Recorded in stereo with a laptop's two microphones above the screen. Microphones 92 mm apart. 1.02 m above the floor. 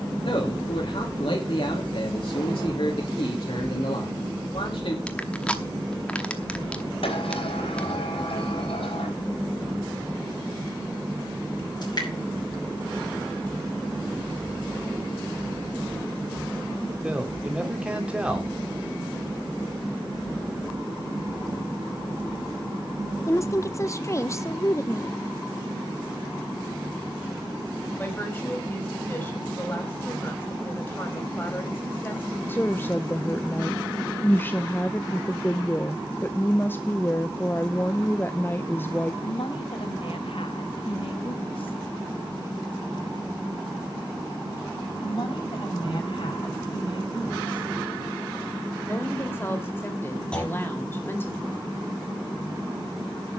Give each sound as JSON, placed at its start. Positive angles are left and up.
{"t": 0.2, "sound": "a man speaking", "side_deg": 70, "distance_m": 2.0}
{"t": 5.1, "sound": "crushing", "side_deg": 10, "distance_m": 0.8}
{"t": 7.0, "sound": "a sliding door", "side_deg": 80, "distance_m": 4.0}
{"t": 11.8, "sound": "dripping", "side_deg": 50, "distance_m": 6.5}
{"t": 17.0, "sound": "a man speaking", "side_deg": -10, "distance_m": 3.5}
{"t": 23.3, "sound": "a woman speaking", "side_deg": 35, "distance_m": 0.7}
{"t": 28.0, "sound": "a woman speaking", "side_deg": 25, "distance_m": 5.0}
{"t": 32.5, "sound": "a woman speaking", "side_deg": 25, "distance_m": 0.7}
{"t": 39.2, "sound": "a woman speaking", "side_deg": 70, "distance_m": 1.7}
{"t": 45.0, "sound": "a woman speaking", "side_deg": 55, "distance_m": 7.0}
{"t": 48.9, "sound": "a woman speaking", "side_deg": 25, "distance_m": 2.0}
{"t": 50.3, "sound": "a clunk", "side_deg": 10, "distance_m": 4.5}